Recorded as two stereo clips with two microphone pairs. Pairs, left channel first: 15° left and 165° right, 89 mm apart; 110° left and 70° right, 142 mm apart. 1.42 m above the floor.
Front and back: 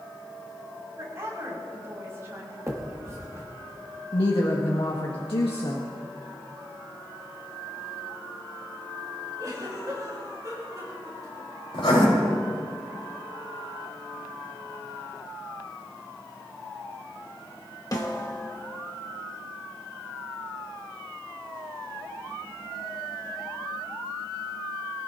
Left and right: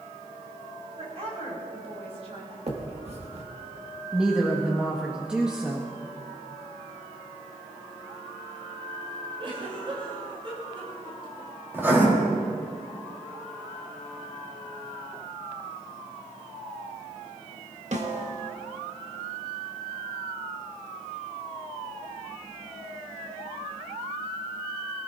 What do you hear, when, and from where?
1.0 s a woman speaking: 110° right, 5 m
2.7 s a finger snap: 110° right, 1.6 m
4.1 s a woman speaking: 15° left, 1.5 m
9.4 s a giggle: 120° right, 5.5 m
11.7 s writing: 5° left, 3.5 m
17.9 s a snare drum: 35° right, 1.6 m